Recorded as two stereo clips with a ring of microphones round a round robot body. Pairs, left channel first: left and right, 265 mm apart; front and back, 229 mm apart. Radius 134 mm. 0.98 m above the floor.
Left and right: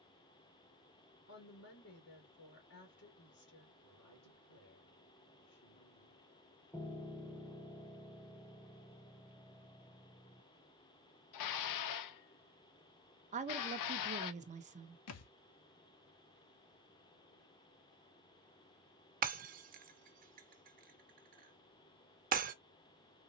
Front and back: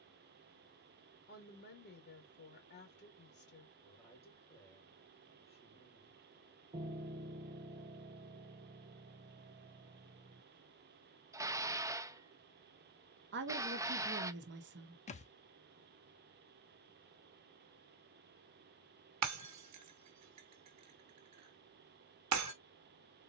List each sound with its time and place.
1.3 s a woman speaking: 45° left, 2 m
3.8 s a woman speaking: 75° left, 3 m
6.7 s a piano: 170° left, 0.7 m
11.3 s dishes clattering: 105° left, 0.6 m
13.3 s a woman speaking: 150° right, 0.9 m
15.1 s a thud: 60° left, 0.7 m
19.2 s breaking glass: 150° right, 0.9 m